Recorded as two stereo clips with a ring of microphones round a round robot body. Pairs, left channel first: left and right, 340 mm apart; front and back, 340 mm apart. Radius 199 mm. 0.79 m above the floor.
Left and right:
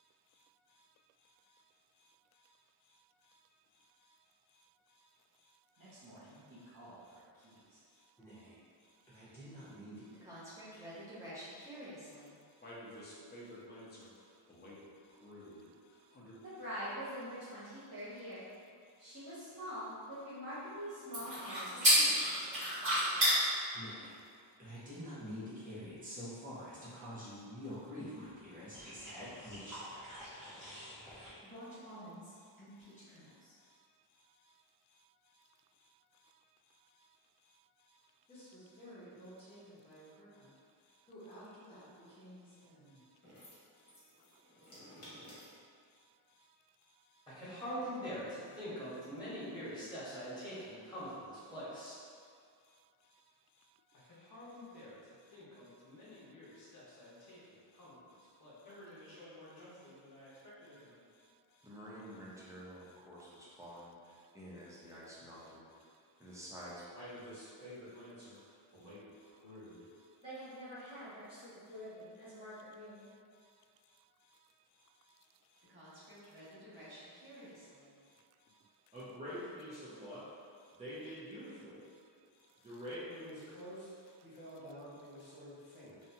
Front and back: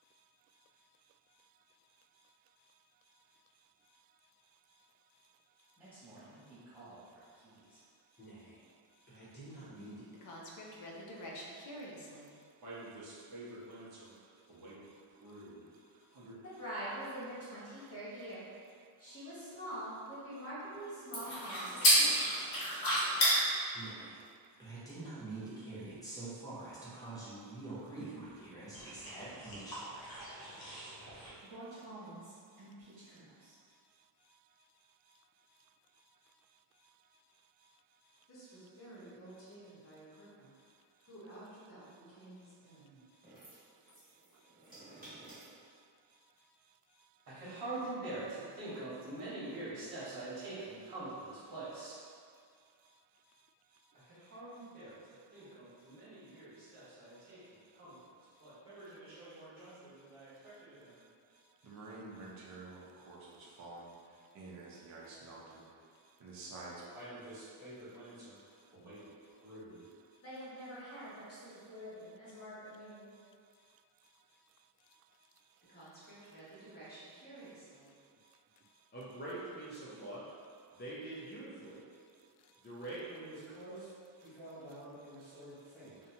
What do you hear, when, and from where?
5.8 s a man speaking: 95° right, 1.7 m
8.2 s a woman speaking: 15° left, 1.0 m
10.1 s a woman speaking: 10° right, 0.5 m
12.6 s a man speaking: 150° left, 0.7 m
16.4 s a woman speaking: 35° right, 1.6 m
21.1 s chewing: 20° right, 1.0 m
23.7 s a woman speaking: 65° right, 0.9 m
28.7 s chewing: straight ahead, 0.8 m
31.4 s a woman speaking: 155° left, 1.4 m
38.3 s a woman speaking: 25° left, 0.7 m
43.2 s dripping: 120° left, 1.2 m
47.3 s a man speaking: 170° left, 1.1 m
53.9 s a man speaking: 120° left, 0.9 m
58.6 s a man speaking: 80° left, 1.1 m
61.6 s a man speaking: 170° right, 0.7 m
66.9 s a man speaking: 105° right, 1.4 m
70.2 s a woman speaking: 20° right, 1.2 m
75.6 s a woman speaking: 50° right, 1.1 m
78.9 s a man speaking: 35° right, 0.5 m
83.1 s a man speaking: 85° left, 1.2 m